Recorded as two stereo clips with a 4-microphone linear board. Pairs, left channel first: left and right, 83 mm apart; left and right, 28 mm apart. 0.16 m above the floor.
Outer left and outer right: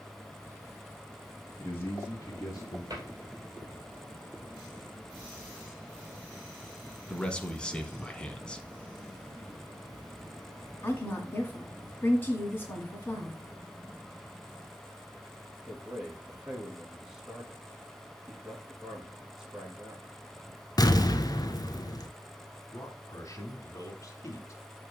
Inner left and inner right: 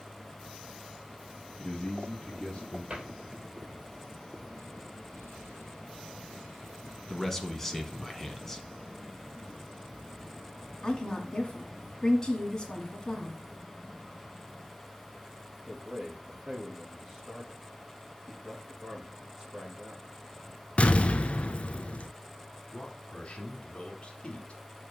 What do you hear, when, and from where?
1.6 s a man speaking: 25° left (ahead or behind), 1.3 m; by 2.8 s 45° left (ahead or behind), 2.5 m
2.9 s a cupboard door: 45° right (ahead or behind), 2.5 m
7.1 s a man speaking: 10° left (ahead or behind), 1.1 m
10.8 s a woman speaking: 25° left (ahead or behind), 1.7 m
15.7 s a man speaking: 10° right (ahead or behind), 4.5 m
20.8 s an explosion: 50° left (ahead or behind), 0.7 m
22.7 s a man speaking: 40° left (ahead or behind), 1.4 m